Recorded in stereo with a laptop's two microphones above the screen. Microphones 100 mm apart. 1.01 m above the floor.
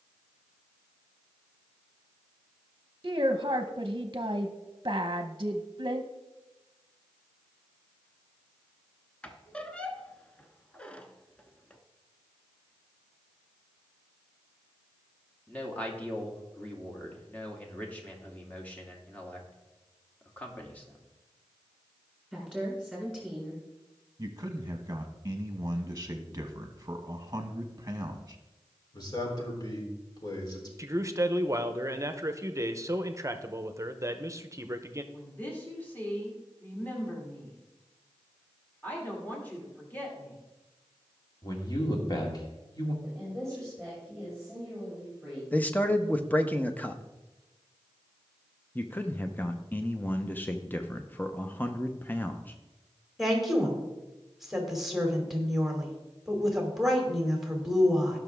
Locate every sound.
3.0 s a woman speaking: 40° right (ahead or behind), 1.0 m
9.2 s a squeak: 10° left (ahead or behind), 1.0 m
15.5 s a man speaking: 15° left (ahead or behind), 2.5 m
22.3 s a woman speaking: centre (ahead or behind), 4.5 m
24.2 s a man speaking: 30° right (ahead or behind), 1.1 m
28.9 s a man speaking: 45° left (ahead or behind), 3.5 m
30.8 s a man speaking: 30° right (ahead or behind), 0.8 m
35.1 s a woman speaking: 20° left (ahead or behind), 2.5 m
41.4 s a man speaking: 40° left (ahead or behind), 2.0 m
43.0 s a woman speaking: 5° left (ahead or behind), 6.5 m
45.5 s a man speaking: 15° left (ahead or behind), 1.1 m
48.8 s a man speaking: 20° left (ahead or behind), 0.7 m
53.2 s a woman speaking: centre (ahead or behind), 3 m